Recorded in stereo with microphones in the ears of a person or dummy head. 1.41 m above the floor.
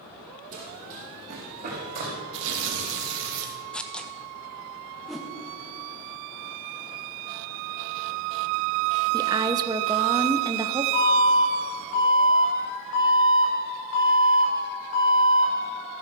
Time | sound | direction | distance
0.5 | running footsteps | 45° right (ahead or behind) | 4 m
2.3 | tearing paper | 70° right (ahead or behind) | 2.5 m
3.7 | tearing paper | 5° left (ahead or behind) | 0.6 m
5.1 | a whoosh | centre (ahead or behind) | 1.3 m
9.1 | a woman speaking | 25° right (ahead or behind) | 0.7 m
10.9 | an alarm | 85° left | 5.5 m